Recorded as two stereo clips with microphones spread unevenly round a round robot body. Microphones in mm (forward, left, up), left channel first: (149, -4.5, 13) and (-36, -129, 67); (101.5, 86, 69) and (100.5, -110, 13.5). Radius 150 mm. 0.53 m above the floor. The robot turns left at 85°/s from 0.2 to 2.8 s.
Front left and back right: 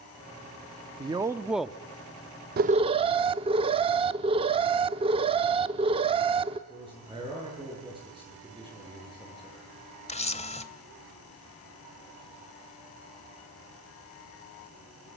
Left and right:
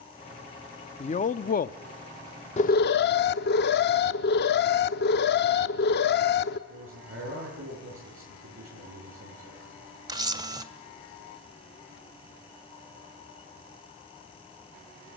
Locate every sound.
1.0 s a man speaking: 140° left, 0.8 m; by 1.8 s 75° left, 0.8 m
2.6 s an alarm: 160° left, 0.6 m; by 6.6 s 140° left, 0.6 m
6.7 s a man speaking: 75° right, 9.5 m
10.1 s a camera shutter: 25° right, 2.5 m